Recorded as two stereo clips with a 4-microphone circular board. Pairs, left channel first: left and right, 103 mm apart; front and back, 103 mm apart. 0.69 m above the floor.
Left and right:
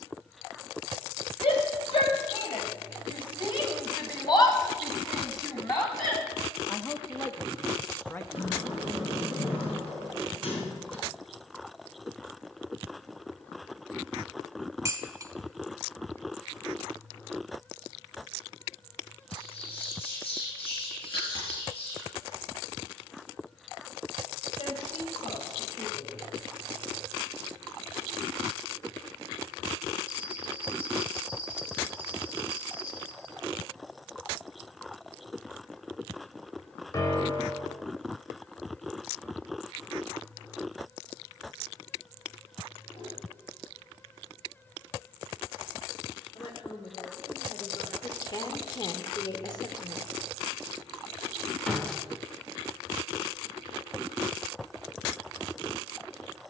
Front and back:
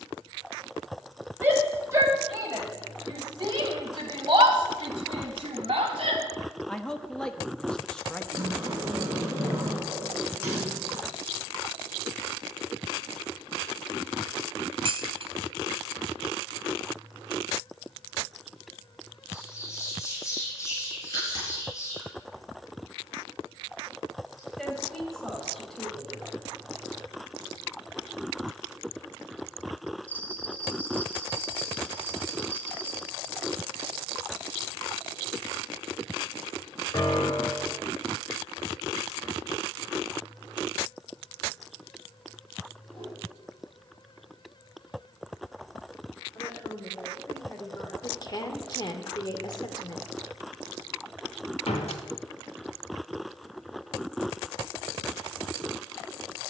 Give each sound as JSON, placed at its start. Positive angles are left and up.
{"t": 1.4, "sound": "a shout", "azimuth_deg": 115, "distance_m": 3.5}
{"t": 6.7, "sound": "a man speaking", "azimuth_deg": 65, "distance_m": 1.0}
{"t": 8.3, "sound": "a sliding door", "azimuth_deg": 115, "distance_m": 5.0}
{"t": 14.8, "sound": "dishes clattering", "azimuth_deg": -150, "distance_m": 1.6}
{"t": 19.3, "sound": "a bird", "azimuth_deg": 60, "distance_m": 8.5}
{"t": 21.0, "sound": "a crack", "azimuth_deg": 45, "distance_m": 8.5}
{"t": 24.6, "sound": "a woman speaking", "azimuth_deg": 85, "distance_m": 4.0}
{"t": 30.1, "sound": "a bell", "azimuth_deg": -70, "distance_m": 1.7}
{"t": 36.9, "sound": "a piano", "azimuth_deg": 35, "distance_m": 2.0}
{"t": 42.9, "sound": "a whoosh", "azimuth_deg": 80, "distance_m": 9.0}
{"t": 46.4, "sound": "a woman speaking", "azimuth_deg": 60, "distance_m": 3.0}
{"t": 48.0, "sound": "a woman speaking", "azimuth_deg": 45, "distance_m": 1.7}
{"t": 51.7, "sound": "a door slam", "azimuth_deg": 5, "distance_m": 1.6}